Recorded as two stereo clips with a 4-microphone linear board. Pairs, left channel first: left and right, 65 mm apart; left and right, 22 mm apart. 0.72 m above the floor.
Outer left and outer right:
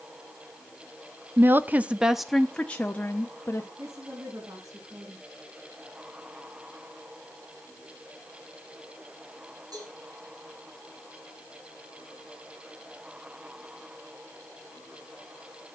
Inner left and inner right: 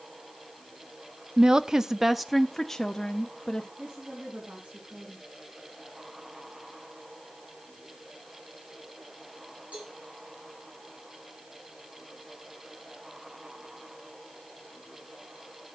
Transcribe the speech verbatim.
Milk is the best drink for children, but if this is a liver box recording.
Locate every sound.
1.4 s a woman speaking: 35° right (ahead or behind), 0.7 m; by 3.7 s 40° left (ahead or behind), 1.1 m
3.8 s a woman speaking: 60° right (ahead or behind), 7.5 m
9.7 s a cowbell: 80° right, 6 m